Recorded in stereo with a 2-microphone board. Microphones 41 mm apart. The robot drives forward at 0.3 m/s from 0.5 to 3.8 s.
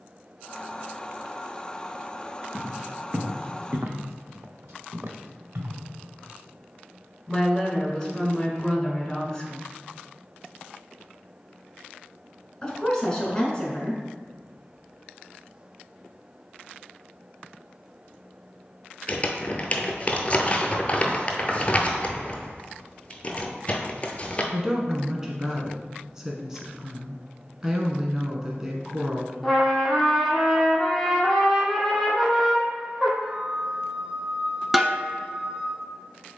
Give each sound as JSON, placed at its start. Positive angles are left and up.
{"t": 2.5, "sound": "footsteps", "side_deg": -25, "distance_m": 1.0}
{"t": 7.3, "sound": "a woman speaking", "side_deg": 10, "distance_m": 1.2}
{"t": 12.6, "sound": "a woman speaking", "side_deg": 15, "distance_m": 1.3}
{"t": 19.1, "sound": "crumpling", "side_deg": 30, "distance_m": 0.6}
{"t": 24.5, "sound": "a woman speaking", "side_deg": -15, "distance_m": 1.2}
{"t": 29.4, "sound": "a trumpet", "side_deg": 0, "distance_m": 1.0}
{"t": 33.2, "sound": "a flute", "side_deg": -20, "distance_m": 0.8}
{"t": 34.7, "sound": "a snare drum", "side_deg": -5, "distance_m": 0.6}